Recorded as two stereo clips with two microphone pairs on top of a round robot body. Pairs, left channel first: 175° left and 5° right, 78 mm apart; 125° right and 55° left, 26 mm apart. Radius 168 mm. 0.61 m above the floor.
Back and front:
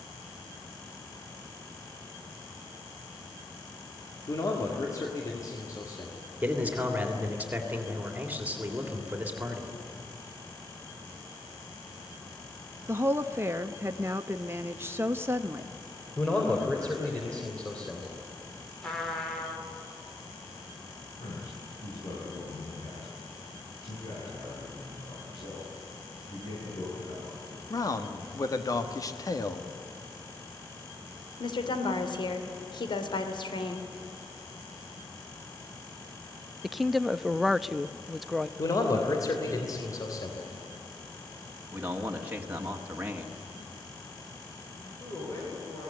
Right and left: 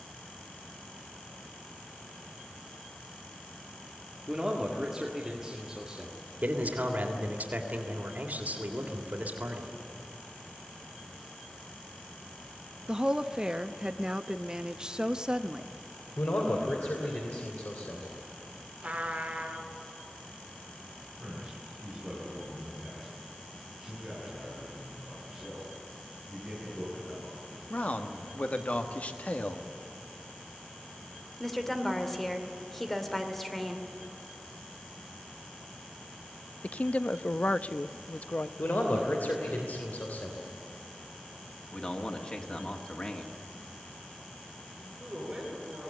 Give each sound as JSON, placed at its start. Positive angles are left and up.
{"t": 4.3, "sound": "a man speaking", "azimuth_deg": 125, "distance_m": 2.5}
{"t": 6.4, "sound": "a man speaking", "azimuth_deg": 60, "distance_m": 3.5}
{"t": 12.9, "sound": "a woman speaking", "azimuth_deg": 30, "distance_m": 1.0}
{"t": 16.2, "sound": "a man speaking", "azimuth_deg": -110, "distance_m": 3.0}
{"t": 18.8, "sound": "a trumpet", "azimuth_deg": 85, "distance_m": 3.0}
{"t": 21.2, "sound": "a man speaking", "azimuth_deg": 150, "distance_m": 9.5}
{"t": 27.7, "sound": "a man speaking", "azimuth_deg": -150, "distance_m": 1.9}
{"t": 31.4, "sound": "a woman speaking", "azimuth_deg": 155, "distance_m": 2.5}
{"t": 36.6, "sound": "a woman speaking", "azimuth_deg": -90, "distance_m": 0.7}
{"t": 38.6, "sound": "a man speaking", "azimuth_deg": -145, "distance_m": 3.0}
{"t": 41.7, "sound": "a man speaking", "azimuth_deg": -70, "distance_m": 2.0}
{"t": 44.8, "sound": "a man speaking", "azimuth_deg": 115, "distance_m": 9.0}